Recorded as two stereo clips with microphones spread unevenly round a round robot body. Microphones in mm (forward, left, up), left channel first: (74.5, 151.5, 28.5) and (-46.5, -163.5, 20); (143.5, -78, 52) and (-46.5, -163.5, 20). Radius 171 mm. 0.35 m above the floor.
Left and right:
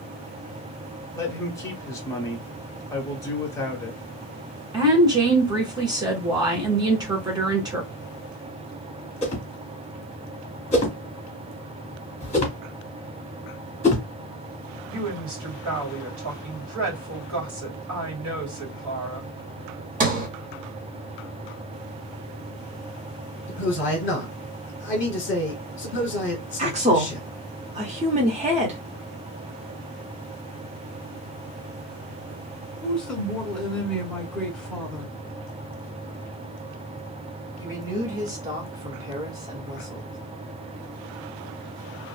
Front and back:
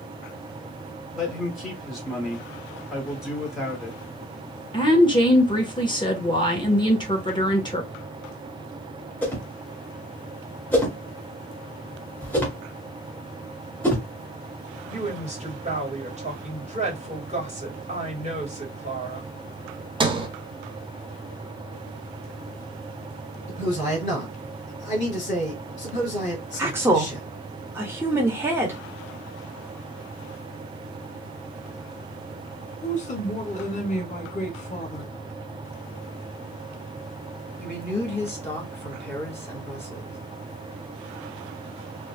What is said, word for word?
Let him keep his money. I will do without it. And Jane briefly said why, and the interpreter interpreted. You and Mister Bowley are talking dreadful gossip. I know, said Clara. Suppose I had not. I mean to say, suppose I had... Axel! A human head. Who's the mortal enemy of my great father? He renewed his stock from Paris and Brussels.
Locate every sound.
1.1 s a man speaking: 140° left, 0.9 m
4.7 s a woman speaking: 40° right, 1.3 m
9.2 s a whoosh: 115° left, 1.2 m
14.9 s a woman speaking: 115° right, 1.9 m
20.0 s a sliding door: 150° right, 0.6 m
23.5 s a man speaking: 50° left, 1.4 m
26.6 s a woman speaking: 130° right, 0.8 m
32.8 s a woman speaking: 20° right, 1.0 m
37.6 s a man speaking: 60° right, 1.6 m